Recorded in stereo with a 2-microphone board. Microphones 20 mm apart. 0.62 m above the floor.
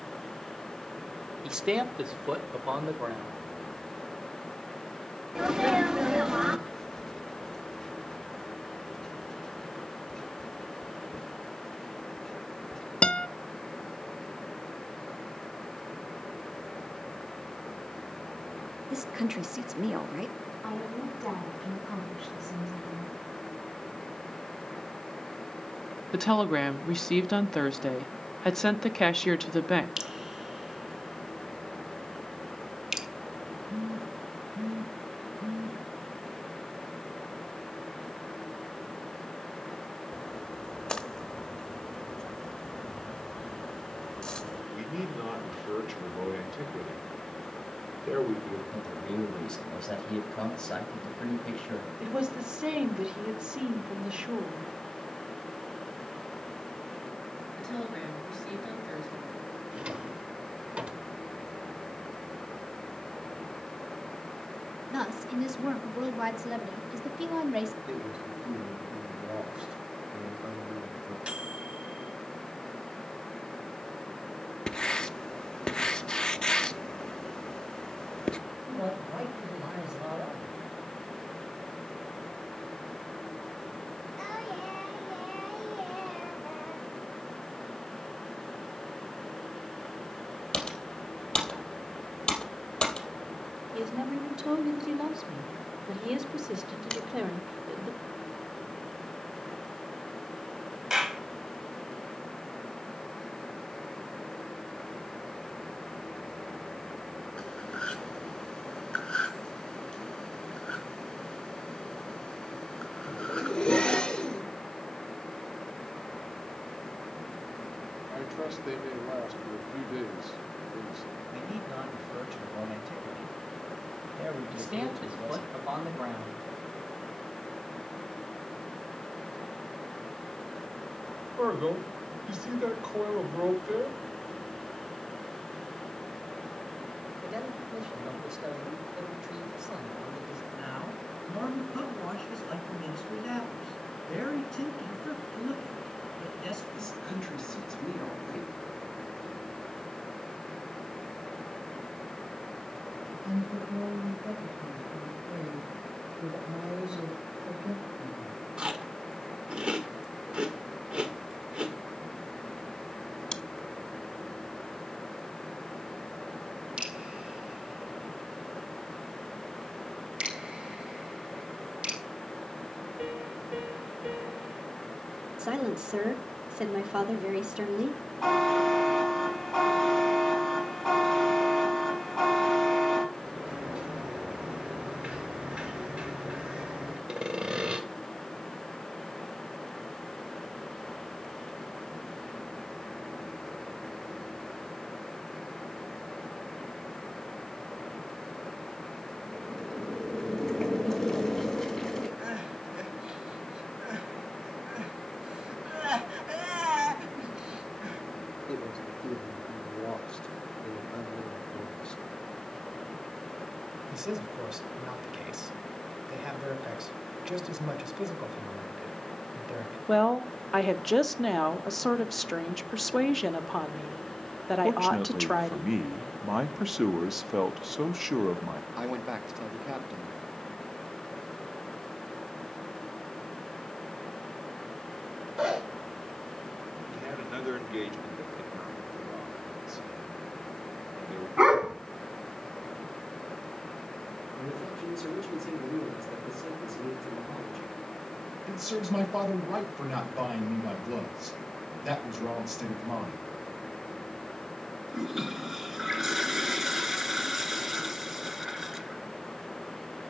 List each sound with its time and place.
1.4 s a man speaking: 40° right (ahead or behind), 0.9 m; by 3.4 s 60° right (ahead or behind), 2.5 m
5.3 s a sneeze: 35° right (ahead or behind), 0.6 m
6.7 s writing: 25° left (ahead or behind), 1.5 m
13.0 s a guitar: 65° left (ahead or behind), 0.6 m
18.9 s a woman speaking: 20° right (ahead or behind), 0.6 m
20.6 s a woman speaking: 5° left (ahead or behind), 4 m
26.1 s a woman speaking: 20° left (ahead or behind), 0.6 m
30.0 s dripping: 30° right (ahead or behind), 1.0 m
33.7 s a phone buzzing: 70° right (ahead or behind), 3.5 m
40.1 s a splash: 40° left (ahead or behind), 1.1 m
44.7 s a man speaking: 15° right (ahead or behind), 2 m
48.7 s a man speaking: 35° left (ahead or behind), 4 m
52.0 s a woman speaking: 55° right (ahead or behind), 1.8 m
57.6 s a woman speaking: 20° left (ahead or behind), 8 m
59.7 s a drawer: 80° right, 1.2 m
64.9 s a woman speaking: 25° right (ahead or behind), 1.3 m
67.9 s a man speaking: 70° right (ahead or behind), 3.5 m
71.3 s a microwave: 70° right (ahead or behind), 3 m
74.7 s writing: 45° left (ahead or behind), 0.6 m
78.6 s a man speaking: 40° right (ahead or behind), 3.5 m
84.2 s singing: 15° left (ahead or behind), 7.5 m
90.5 s typing on a keyboard: 40° left (ahead or behind), 3.5 m
93.7 s a woman speaking: 35° right (ahead or behind), 1.3 m
96.9 s a finger snap: 40° left (ahead or behind), 2.5 m
100.9 s a clap: 30° right (ahead or behind), 2.5 m
107.4 s cutlery clinking: 50° left (ahead or behind), 4.5 m
113.1 s a zipper: 45° left (ahead or behind), 1.9 m
118.1 s a man speaking: 20° right (ahead or behind), 1.3 m
121.3 s a man speaking: 20° right (ahead or behind), 2.5 m
124.5 s a man speaking: 70° right (ahead or behind), 3.5 m
131.4 s a man speaking: 45° right (ahead or behind), 2.5 m
137.2 s a man speaking: 40° right (ahead or behind), 2 m
140.5 s a man speaking: 15° left (ahead or behind), 8 m
146.7 s a woman speaking: 25° left (ahead or behind), 6 m
153.2 s a woman speaking: 45° right (ahead or behind), 3.5 m
158.6 s chewing: 60° right (ahead or behind), 1.9 m
163.3 s chewing: 55° left (ahead or behind), 0.6 m
166.8 s dripping: 85° right, 5 m
173.0 s a piano: 70° right (ahead or behind), 2.5 m
175.4 s a woman speaking: 50° right (ahead or behind), 1.5 m
178.2 s a buzzer: 10° left (ahead or behind), 5.5 m
183.2 s a sliding door: 85° right, 5 m
187.1 s sawing: 55° right (ahead or behind), 2.5 m
199.3 s boiling: 20° left (ahead or behind), 4 m
202.2 s crying: 55° right (ahead or behind), 1.4 m
208.5 s a man speaking: 45° left (ahead or behind), 0.9 m
213.9 s a man speaking: 25° right (ahead or behind), 1.8 m
219.9 s a woman speaking: 10° left (ahead or behind), 0.7 m
224.6 s a man speaking: 15° right (ahead or behind), 0.7 m
228.8 s a man speaking: 25° right (ahead or behind), 0.7 m
235.4 s a zipper: 40° right (ahead or behind), 2 m
236.9 s a man speaking: 25° right (ahead or behind), 1.6 m
241.4 s a dog barking: 45° right (ahead or behind), 2.5 m
244.4 s a man speaking: 10° left (ahead or behind), 6 m
248.5 s a man speaking: 15° right (ahead or behind), 3.5 m
254.9 s a toilet flushing: 25° right (ahead or behind), 1.9 m